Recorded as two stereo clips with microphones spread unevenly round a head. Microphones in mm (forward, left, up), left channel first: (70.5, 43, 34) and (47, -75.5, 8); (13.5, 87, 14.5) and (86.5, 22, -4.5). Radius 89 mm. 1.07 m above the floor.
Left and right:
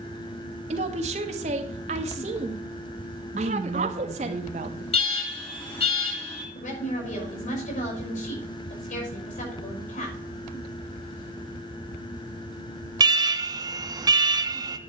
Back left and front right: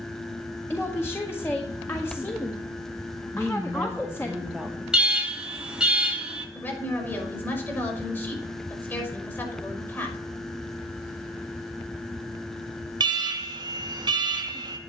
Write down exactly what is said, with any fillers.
And I'll be sure to say, I see you. I haven't often said it. Red mirabile is much developed in sheep, but scarcely perceptible in the cat.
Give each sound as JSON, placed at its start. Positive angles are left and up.
{"t": 0.7, "sound": "a woman speaking", "azimuth_deg": -140, "distance_m": 1.3}
{"t": 3.3, "sound": "a woman speaking", "azimuth_deg": -125, "distance_m": 1.0}
{"t": 4.9, "sound": "an alarm", "azimuth_deg": 40, "distance_m": 5.5}
{"t": 6.5, "sound": "a woman speaking", "azimuth_deg": 70, "distance_m": 6.0}
{"t": 13.0, "sound": "an alarm", "azimuth_deg": -65, "distance_m": 1.0}